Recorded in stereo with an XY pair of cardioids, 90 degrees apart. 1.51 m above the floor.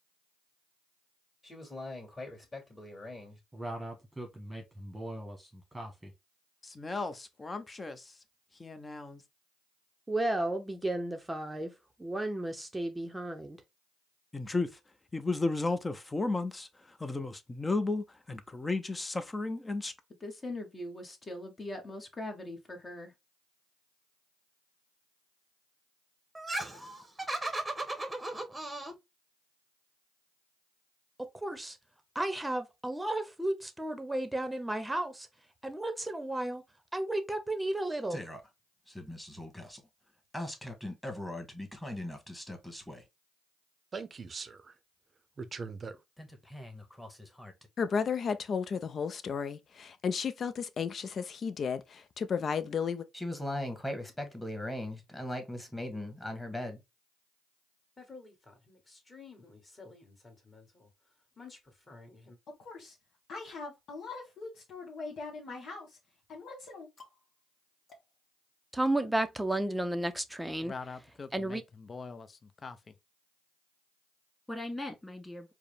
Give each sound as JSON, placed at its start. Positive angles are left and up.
{"t": 1.4, "sound": "a man speaking", "azimuth_deg": 25, "distance_m": 2.0}
{"t": 3.5, "sound": "a man speaking", "azimuth_deg": -10, "distance_m": 1.1}
{"t": 6.6, "sound": "a woman speaking", "azimuth_deg": 25, "distance_m": 0.8}
{"t": 10.1, "sound": "a woman speaking", "azimuth_deg": -15, "distance_m": 0.7}
{"t": 14.3, "sound": "a man speaking", "azimuth_deg": 20, "distance_m": 0.6}
{"t": 20.1, "sound": "a woman speaking", "azimuth_deg": 30, "distance_m": 1.1}
{"t": 26.4, "sound": "laughter", "azimuth_deg": -10, "distance_m": 1.0}
{"t": 31.2, "sound": "a woman speaking", "azimuth_deg": -10, "distance_m": 0.9}
{"t": 38.1, "sound": "a man speaking", "azimuth_deg": 5, "distance_m": 1.4}
{"t": 43.9, "sound": "a man speaking", "azimuth_deg": -40, "distance_m": 0.6}
{"t": 46.2, "sound": "a man speaking", "azimuth_deg": 5, "distance_m": 1.2}
{"t": 47.8, "sound": "a woman speaking", "azimuth_deg": 50, "distance_m": 0.5}
{"t": 53.1, "sound": "a man speaking", "azimuth_deg": 10, "distance_m": 1.4}
{"t": 58.0, "sound": "a woman speaking", "azimuth_deg": 30, "distance_m": 1.9}
{"t": 62.5, "sound": "a woman speaking", "azimuth_deg": 70, "distance_m": 1.4}
{"t": 67.0, "sound": "ticking", "azimuth_deg": 45, "distance_m": 1.4}
{"t": 68.7, "sound": "a woman speaking", "azimuth_deg": -10, "distance_m": 0.6}
{"t": 70.6, "sound": "a man speaking", "azimuth_deg": 35, "distance_m": 0.5}
{"t": 74.5, "sound": "a woman speaking", "azimuth_deg": 10, "distance_m": 1.9}